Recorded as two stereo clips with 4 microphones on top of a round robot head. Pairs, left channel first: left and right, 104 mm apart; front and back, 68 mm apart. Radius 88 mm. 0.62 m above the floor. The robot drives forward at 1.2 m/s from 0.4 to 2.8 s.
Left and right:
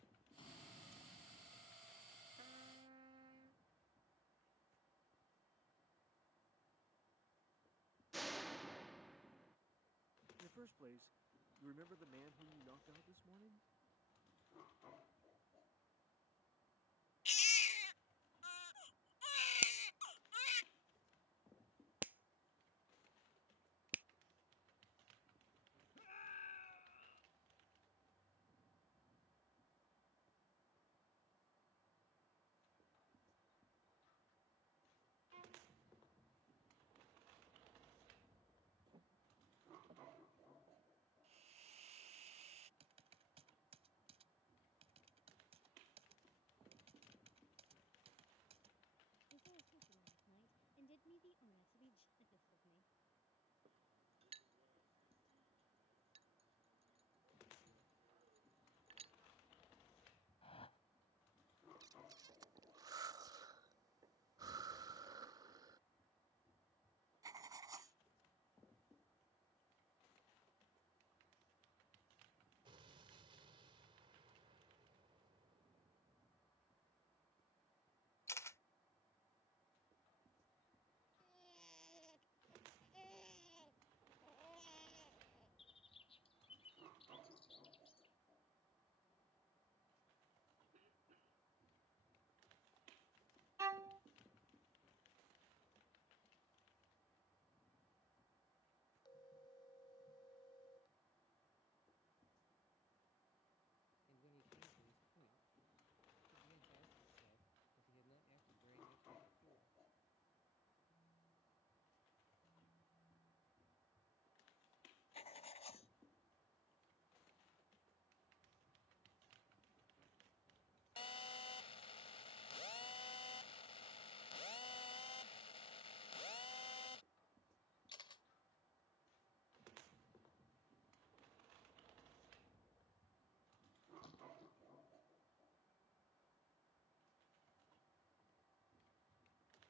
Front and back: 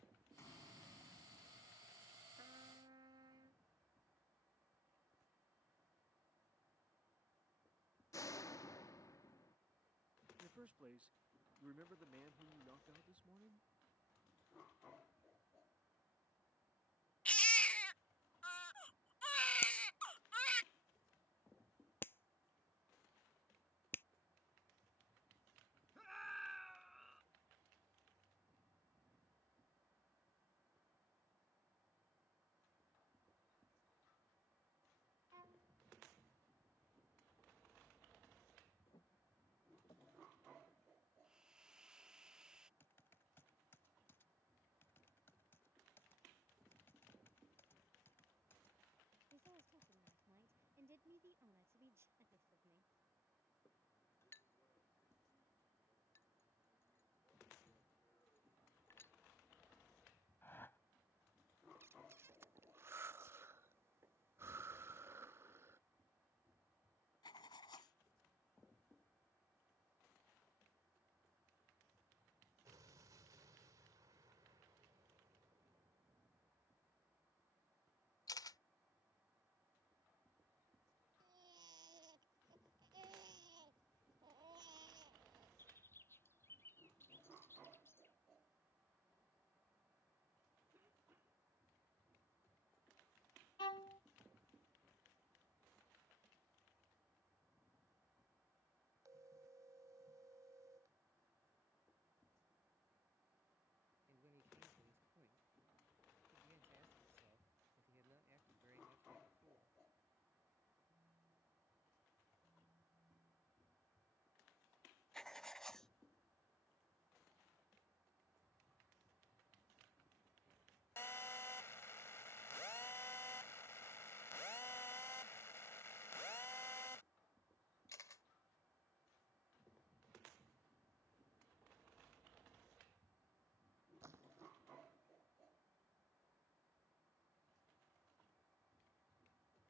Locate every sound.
0.4 s an explosion: 50° left; by 1.9 s 70° left
2.4 s a trumpet: 140° right
8.1 s a door slam: straight ahead
10.4 s a man speaking: 130° right
17.2 s a baby crying: 75° left
19.6 s a finger snap: 25° right
25.9 s a scream: 95° left
35.3 s a violin: 125° right
38.9 s footsteps: 40° right; by 40.9 s 60° right
41.2 s a hiss: 100° right
42.8 s typing on a keyboard: 65° right
49.3 s a woman speaking: 130° left
53.6 s a clink: 60° right
60.4 s a whoosh: 60° left
61.8 s breathing: 135° right
67.2 s writing: 35° right
72.7 s an explosion: 135° right
78.3 s a camera shutter: 25° left
81.2 s a baby crying: 175° left
85.6 s a bird: 55° left
90.7 s a cough: 110° right
93.6 s a violin: 25° right
99.0 s a phone ringing: 145° left
104.1 s a man speaking: 130° left
110.9 s a phone buzzing: 120° left
115.1 s writing: 85° left
118.4 s a sliding door: 80° right
121.0 s a phone buzzing: 55° left
127.9 s a camera shutter: 45° left
134.0 s a splash: 135° left